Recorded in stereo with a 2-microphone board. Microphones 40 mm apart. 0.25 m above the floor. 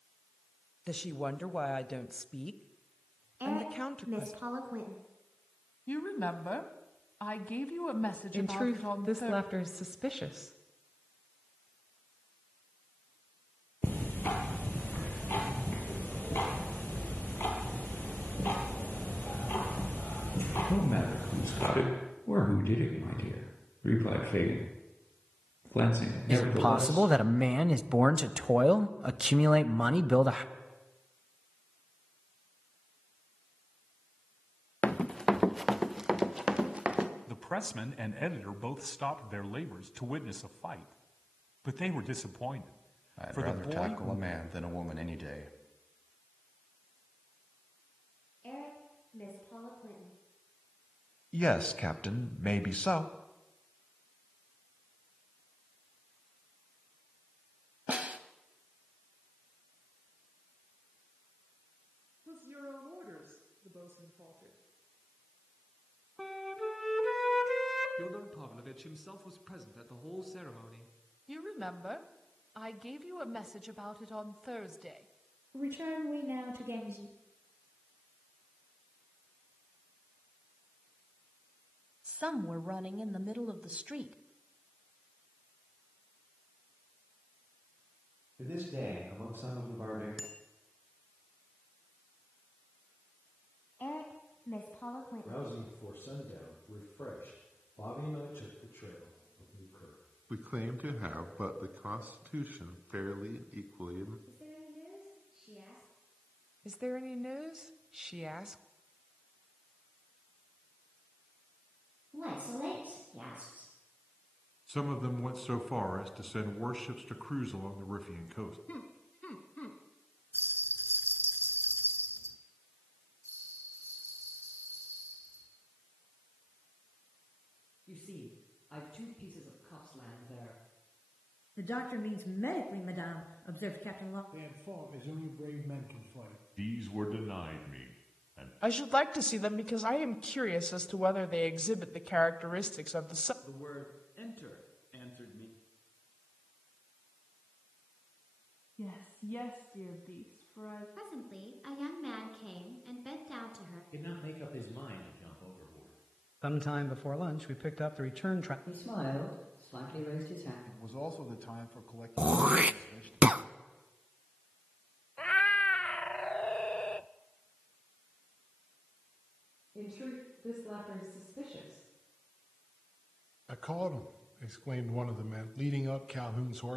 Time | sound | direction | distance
0.9 | a woman speaking | 15° left (ahead or behind) | 1.0 m
3.4 | a woman speaking | 55° right (ahead or behind) | 4 m
5.9 | a woman speaking | 45° left (ahead or behind) | 1.4 m
8.3 | a woman speaking | 10° right (ahead or behind) | 1.2 m
13.8 | ticking | 55° left (ahead or behind) | 4.5 m
20.7 | a man speaking | 65° left (ahead or behind) | 6 m
26.3 | a man speaking | 20° right (ahead or behind) | 0.9 m
34.8 | running footsteps | 45° left (ahead or behind) | 1.1 m
37.3 | a man speaking | 10° left (ahead or behind) | 1.2 m
43.2 | a man speaking | 5° left (ahead or behind) | 2 m
48.4 | a woman speaking | 45° left (ahead or behind) | 6.5 m
51.3 | a man speaking | 30° left (ahead or behind) | 1.3 m
57.9 | a snare drum | 35° right (ahead or behind) | 1.5 m
62.3 | a woman speaking | 75° right (ahead or behind) | 4.5 m
66.2 | a flute | centre (ahead or behind) | 2 m
68.0 | a man speaking | centre (ahead or behind) | 3 m
71.3 | a woman speaking | 15° right (ahead or behind) | 1.3 m
75.5 | a woman speaking | 75° right (ahead or behind) | 5 m
82.0 | a woman speaking | 30° right (ahead or behind) | 1.2 m
88.4 | a man speaking | 55° right (ahead or behind) | 9 m
90.2 | a bicycle bell | centre (ahead or behind) | 2.5 m
93.8 | a woman speaking | 50° left (ahead or behind) | 2 m
95.2 | a man speaking | 75° left (ahead or behind) | 9 m
100.3 | a man speaking | 45° right (ahead or behind) | 2 m
104.3 | a woman speaking | 15° right (ahead or behind) | 5.5 m
106.7 | a woman speaking | 20° right (ahead or behind) | 0.9 m
112.1 | a woman speaking | 40° right (ahead or behind) | 7.5 m
114.7 | a man speaking | centre (ahead or behind) | 2.5 m
118.7 | laughter | 35° left (ahead or behind) | 3 m
120.3 | a bell | 75° right (ahead or behind) | 1.3 m
123.2 | a bell | 75° right (ahead or behind) | 7 m
127.9 | a man speaking | 30° left (ahead or behind) | 6.5 m
131.6 | a woman speaking | 65° left (ahead or behind) | 3 m
134.3 | a man speaking | 70° right (ahead or behind) | 5 m
136.6 | a man speaking | 15° right (ahead or behind) | 1.8 m
138.6 | a woman speaking | 25° left (ahead or behind) | 1.0 m
143.4 | a man speaking | 55° left (ahead or behind) | 4 m
148.8 | a woman speaking | 50° left (ahead or behind) | 1.8 m
151.0 | a woman speaking | 15° right (ahead or behind) | 4 m
153.9 | a man speaking | 65° left (ahead or behind) | 5.5 m
156.4 | a man speaking | 20° left (ahead or behind) | 1.0 m
158.7 | a man speaking | 45° left (ahead or behind) | 8 m
160.7 | a man speaking | 35° left (ahead or behind) | 1.9 m
162.2 | throat clearing | 35° right (ahead or behind) | 0.6 m
165.2 | a cat meowing | 25° left (ahead or behind) | 0.5 m
169.8 | a woman speaking | 25° right (ahead or behind) | 9 m
173.5 | a man speaking | 15° right (ahead or behind) | 1.4 m